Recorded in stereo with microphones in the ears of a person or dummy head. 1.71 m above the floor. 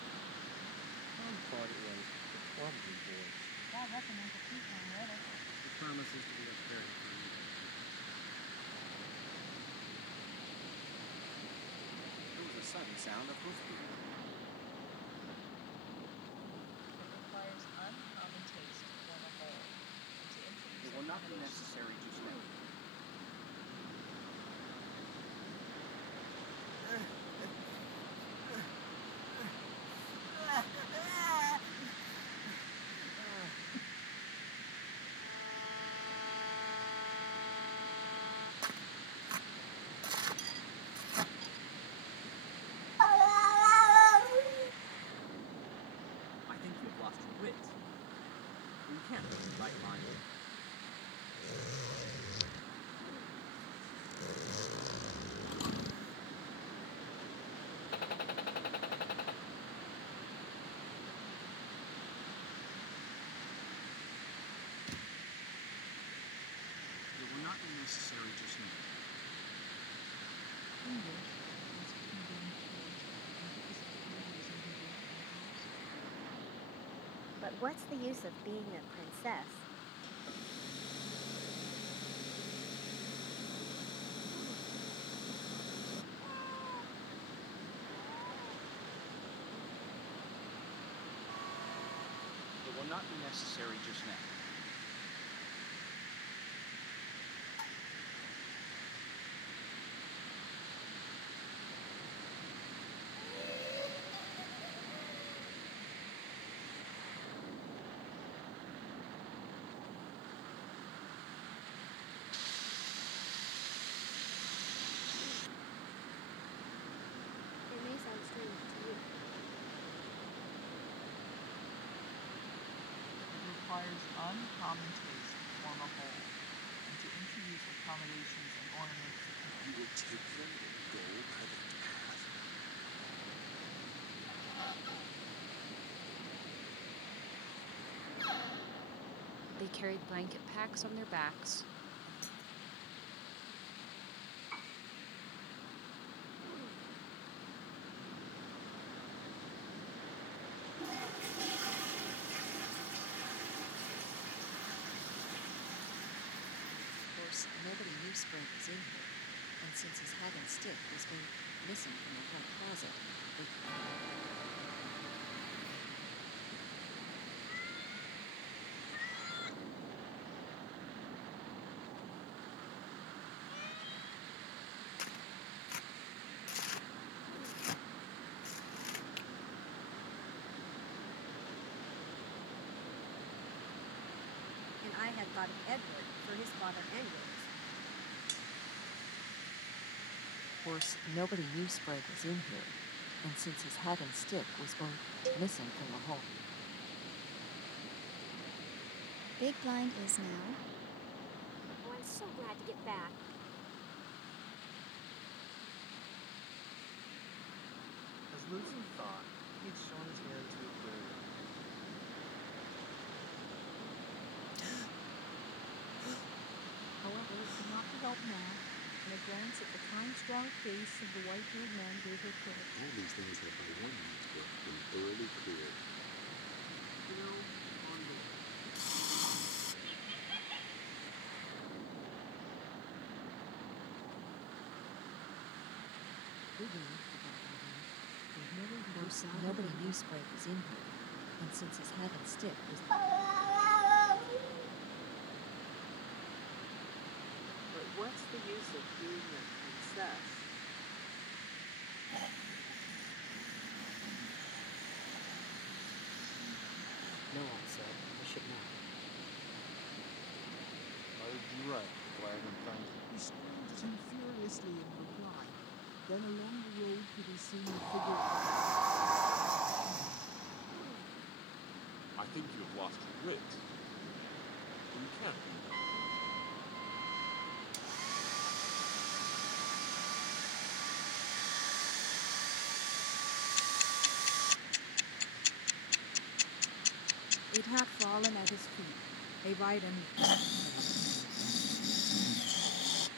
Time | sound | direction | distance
1.2 | a man speaking | 50° right (ahead or behind) | ?
3.7 | a woman speaking | 25° left (ahead or behind) | ?
5.6 | a man speaking | 80° left | ?
12.4 | a man speaking | 70° right (ahead or behind) | ?
17.0 | a woman speaking | 50° left (ahead or behind) | ?
20.8 | a man speaking | 40° right (ahead or behind) | ?
26.8 | crying | 35° right (ahead or behind) | ?
33.7 | a whoosh | 55° left (ahead or behind) | ?
35.2 | a violin | 85° left | ?
38.6 | tearing paper | 30° right (ahead or behind) | ?
40.4 | cutlery clinking | 30° right (ahead or behind) | ?
43.0 | a scream | 75° right (ahead or behind) | ?
46.5 | a man speaking | 75° right (ahead or behind) | ?
49.1 | a zipper | 65° left (ahead or behind) | ?
55.4 | a thud | 75° left (ahead or behind) | ?
57.9 | a gunshot | 55° left (ahead or behind) | ?
64.9 | a thud | 40° right (ahead or behind) | ?
67.2 | a man speaking | 80° left | ?
70.8 | a woman speaking | 35° left (ahead or behind) | ?
77.4 | a woman speaking | 15° right (ahead or behind) | ?
80.0 | a hair dryer | 30° left (ahead or behind) | ?
86.1 | a cat meowing | 25° left (ahead or behind) | ?
91.3 | a buzzer | 70° right (ahead or behind) | ?
92.6 | a man speaking | 5° left (ahead or behind) | ?
97.6 | tapping | 65° left (ahead or behind) | ?
103.2 | laughter | 20° left (ahead or behind) | ?
112.3 | a hiss | 50° right (ahead or behind) | ?
117.7 | a woman speaking | 35° left (ahead or behind) | ?
123.3 | a woman speaking | 15° left (ahead or behind) | ?
129.6 | a man speaking | 80° right | ?
134.3 | a squeak | 15° left (ahead or behind) | ?
139.6 | a woman speaking | 40° right (ahead or behind) | ?
142.2 | breaking glass | 15° left (ahead or behind) | ?
144.5 | a piano | centre (ahead or behind) | ?
150.8 | a toilet flushing | 10° right (ahead or behind) | ?
157.2 | a woman speaking | 60° left (ahead or behind) | ?
163.6 | a chime | centre (ahead or behind) | ?
167.4 | a cat meowing | 65° left (ahead or behind) | ?
173.5 | a cat meowing | 40° left (ahead or behind) | ?
175.0 | tearing paper | 45° left (ahead or behind) | ?
179.2 | a finger snap | 25° left (ahead or behind) | ?
184.8 | a woman speaking | 60° right (ahead or behind) | ?
188.3 | a buzzer | 15° right (ahead or behind) | ?
190.7 | a woman speaking | 20° left (ahead or behind) | ?
195.2 | a cowbell | 60° right (ahead or behind) | ?
199.4 | a woman speaking | 50° right (ahead or behind) | ?
201.8 | a woman speaking | 5° right (ahead or behind) | ?
208.3 | a man speaking | 15° right (ahead or behind) | ?
214.6 | a gasp | 65° left (ahead or behind) | ?
217.0 | a woman speaking | 35° left (ahead or behind) | ?
222.8 | a man speaking | 70° left (ahead or behind) | ?
227.1 | a drill | 80° left | ?
229.8 | laughter | 20° right (ahead or behind) | ?
236.6 | a man speaking | 20° left (ahead or behind) | ?
238.9 | a woman speaking | 30° right (ahead or behind) | ?
242.9 | a scream | 35° right (ahead or behind) | ?
247.7 | a woman speaking | 20° right (ahead or behind) | ?
252.1 | snoring | 60° right (ahead or behind) | ?
257.3 | a man speaking | 35° left (ahead or behind) | ?
261.2 | a man speaking | 30° left (ahead or behind) | ?
263.1 | a woman speaking | 75° left (ahead or behind) | ?
267.7 | a sliding door | centre (ahead or behind) | ?
272.2 | a man speaking | 30° left (ahead or behind) | ?
275.7 | a trumpet | 25° right (ahead or behind) | ?
277.7 | a hair dryer | 45° right (ahead or behind) | ?
283.6 | ticking | 75° left (ahead or behind) | ?
287.5 | a woman speaking | 65° left (ahead or behind) | ?
290.2 | snoring | 70° left (ahead or behind) | ?